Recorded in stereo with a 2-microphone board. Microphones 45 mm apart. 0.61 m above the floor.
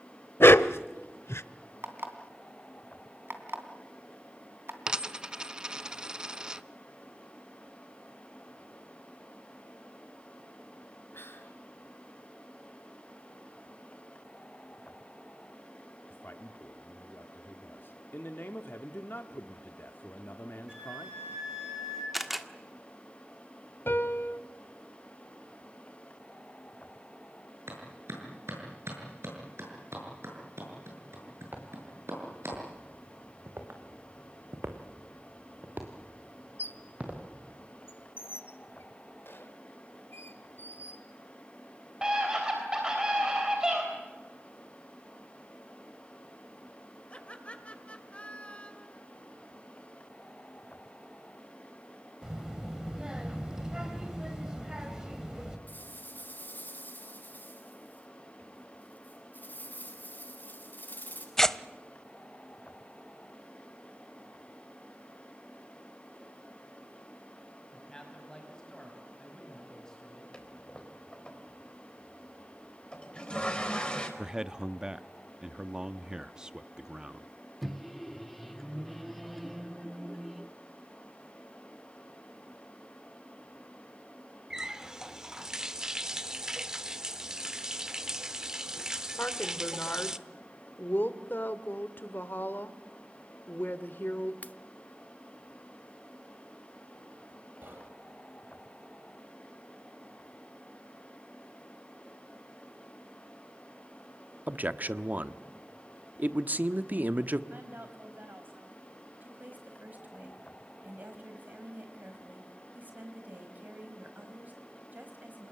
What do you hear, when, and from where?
0.4 s a dog barking: 65° left (ahead or behind), 0.9 m; by 1.4 s 75° left (ahead or behind), 0.7 m
1.8 s an alarm clock: 60° right (ahead or behind), 3 m
4.9 s a dropped coin: 15° right (ahead or behind), 0.5 m
11.1 s whispering: 65° left (ahead or behind), 3.5 m
16.1 s a man speaking: 50° left (ahead or behind), 1.1 m
20.7 s a flute: 15° right (ahead or behind), 10 m
22.1 s a camera shutter: 5° right (ahead or behind), 1.5 m
23.9 s a piano: 60° left (ahead or behind), 1.9 m
27.7 s a clap: 80° right, 7.5 m
31.5 s footsteps: 55° right (ahead or behind), 5 m; by 37.2 s 30° right (ahead or behind), 5.5 m
36.6 s a squeak: 60° left (ahead or behind), 1.2 m
42.0 s a scream: 20° right (ahead or behind), 3.5 m
47.1 s laughter: 30° left (ahead or behind), 2.5 m
52.2 s a child speaking: 15° right (ahead or behind), 3 m
55.7 s a rattle: 45° left (ahead or behind), 7 m
61.4 s tearing paper: 10° left (ahead or behind), 0.7 m
67.7 s a man speaking: 15° left (ahead or behind), 5 m
70.3 s a toilet flushing: 25° left (ahead or behind), 3.5 m
74.2 s a man speaking: 20° right (ahead or behind), 0.5 m
77.6 s a microwave: centre (ahead or behind), 0.7 m
84.5 s a running tap: 15° right (ahead or behind), 0.9 m
89.2 s a woman speaking: 50° left (ahead or behind), 1.6 m
94.4 s a pop: 40° left (ahead or behind), 0.9 m
97.6 s knocking: 50° right (ahead or behind), 9.5 m
104.5 s a man speaking: 45° right (ahead or behind), 0.9 m
107.5 s a woman speaking: 50° right (ahead or behind), 4.5 m
109.2 s a woman speaking: 40° right (ahead or behind), 4 m